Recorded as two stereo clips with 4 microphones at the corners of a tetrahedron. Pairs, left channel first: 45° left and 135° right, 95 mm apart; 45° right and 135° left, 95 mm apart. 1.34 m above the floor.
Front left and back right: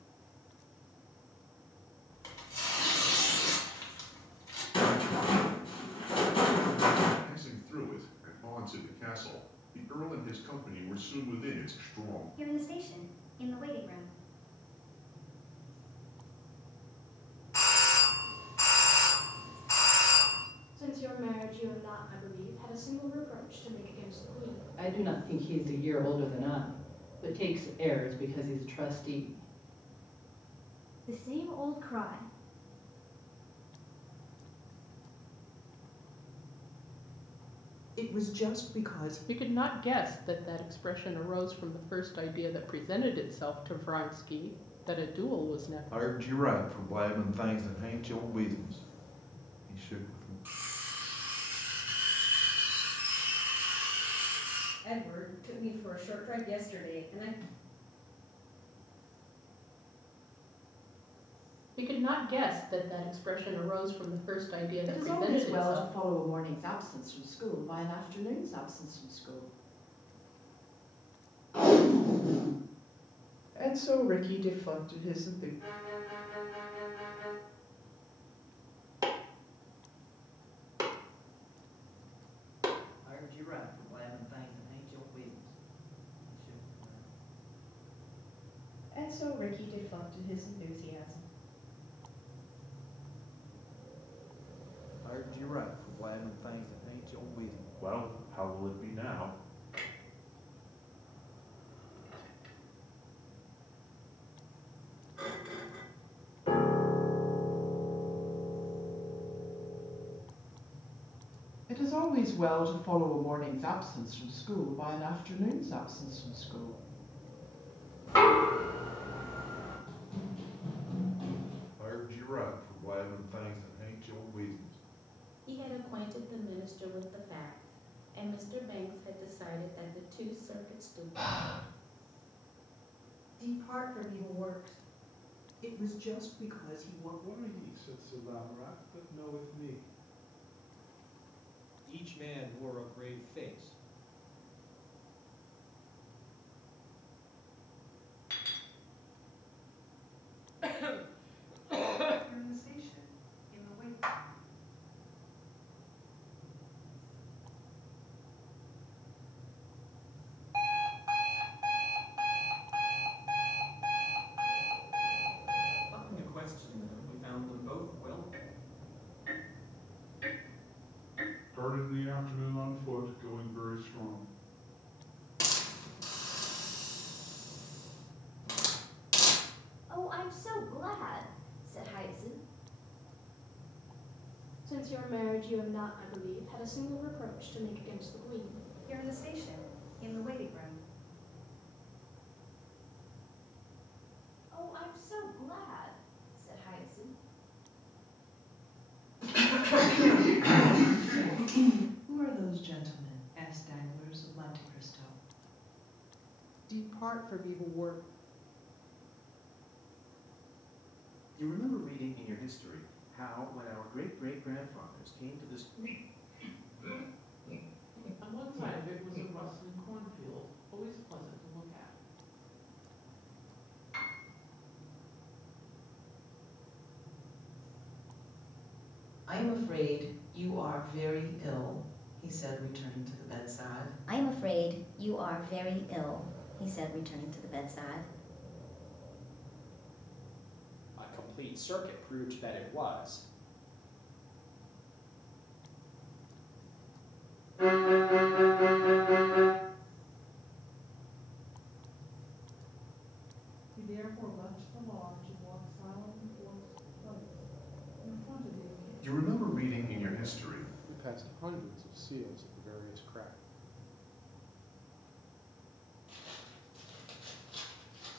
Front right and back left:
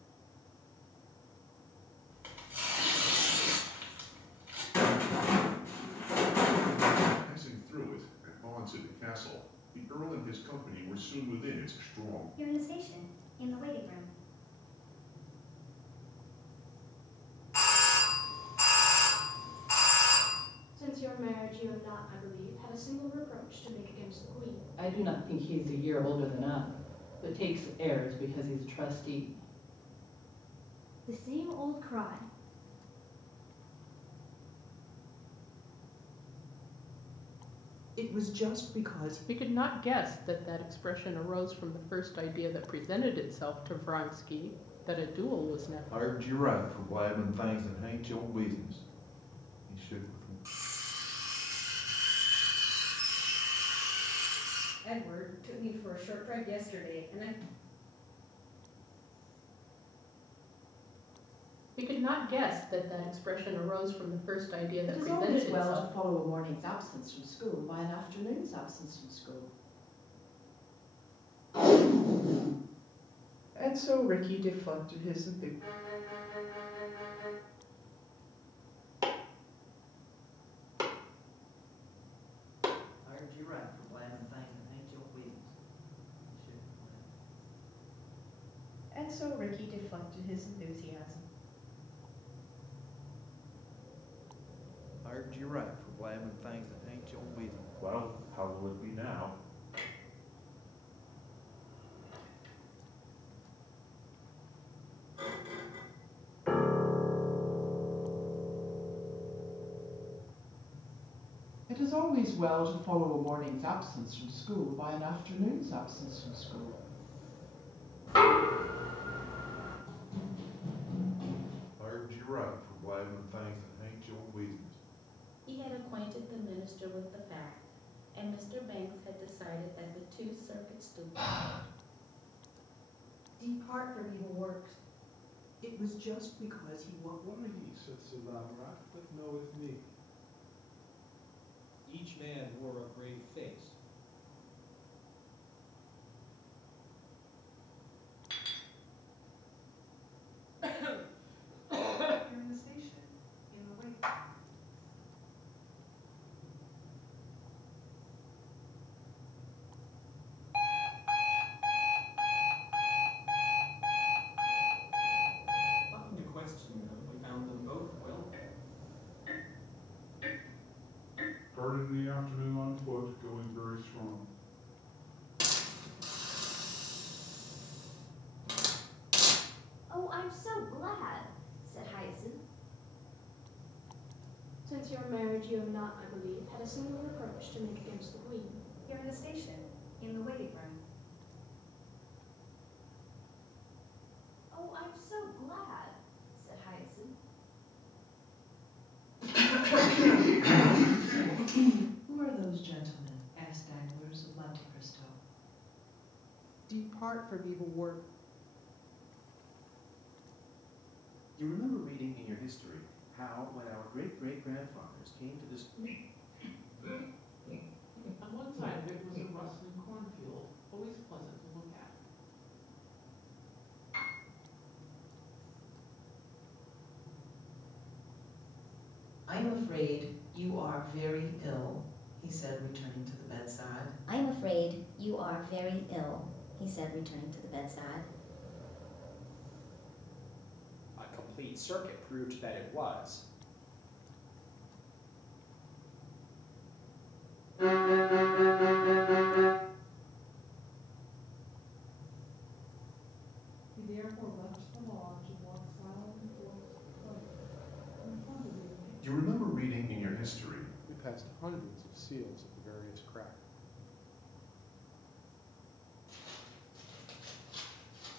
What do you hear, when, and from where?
2.1 s tearing paper: 80° left, 1.2 m
4.7 s a rattle: 20° left, 1.1 m
7.2 s a man speaking: 155° left, 1.1 m
12.4 s a woman speaking: 45° right, 2.5 m
17.5 s a doorbell: straight ahead, 0.9 m
20.8 s a woman speaking: 50° right, 1.3 m
24.8 s a woman speaking: 30° right, 1.9 m
31.1 s a woman speaking: 150° left, 0.9 m
38.0 s a woman speaking: 95° left, 0.8 m
39.3 s a woman speaking: straight ahead, 0.5 m
45.9 s a man speaking: 40° right, 1.1 m
50.5 s cutlery clinking: 170° left, 0.7 m
54.8 s a woman speaking: 5° right, 1.4 m
57.4 s a snare drum: 155° left, 1.2 m
61.8 s a woman speaking: 175° right, 1.1 m
64.9 s a woman speaking: 20° right, 1.4 m
71.5 s tape being pulled: 25° right, 2 m
73.5 s a woman speaking: straight ahead, 1.2 m
75.6 s a violin: 20° right, 2.5 m
79.0 s chopping: straight behind, 1.0 m
83.0 s a man speaking: 25° right, 2 m
88.9 s a woman speaking: 30° left, 0.9 m
95.0 s a man speaking: 35° left, 0.6 m
97.8 s a man speaking: 140° left, 0.7 m
99.7 s a clunk: 145° left, 1.3 m
106.5 s a piano: 40° left, 0.7 m
111.7 s a woman speaking: 120° left, 1.5 m
118.1 s knocking: 15° right, 1.8 m
119.9 s running footsteps: 30° right, 1.7 m; by 121.7 s 55° right, 2.5 m
121.8 s a man speaking: 20° right, 1.7 m
125.5 s a woman speaking: 175° left, 1.2 m
131.2 s breathing: 40° right, 1.5 m
133.4 s a woman speaking: 40° right, 1.7 m
135.6 s a woman speaking: 15° right, 2.5 m
137.2 s a man speaking: 170° left, 1.4 m
141.9 s a man speaking: 35° right, 0.9 m
148.3 s a clink: 20° right, 2 m
150.6 s a cough: 150° left, 0.7 m
152.3 s a woman speaking: 40° right, 2.5 m
154.0 s a clap: 50° right, 1.7 m
160.5 s an alarm clock: 160° right, 0.8 m
165.9 s a man speaking: 20° right, 2 m
168.3 s ticking: 30° right, 1.9 m
171.5 s a man speaking: 45° right, 2.5 m
175.4 s a hiss: 95° left, 0.9 m
179.9 s a woman speaking: 30° right, 2.5 m
184.7 s a woman speaking: 95° left, 0.7 m
188.9 s a woman speaking: 50° right, 1.8 m
194.5 s a woman speaking: 20° right, 3 m
199.2 s throat clearing: 20° right, 2 m
202.1 s a woman speaking: 40° right, 1.3 m
206.7 s a woman speaking: 5° left, 0.6 m
211.4 s a man speaking: 10° right, 2 m
215.8 s a squeak: 35° right, 2.5 m
218.2 s a woman speaking: 60° right, 1.1 m
223.9 s a piano: 45° right, 2.5 m
229.3 s a woman speaking: 35° right, 2.5 m
234.1 s a woman speaking: 35° right, 0.8 m
241.0 s a man speaking: 5° left, 0.8 m
247.6 s a violin: 30° right, 2.5 m
253.8 s a woman speaking: 50° right, 1.5 m
259.0 s a man speaking: 20° right, 1.9 m
260.9 s a man speaking: 95° right, 0.5 m
266.1 s footsteps: 65° right, 1.7 m; by 268.2 s 40° right, 2.5 m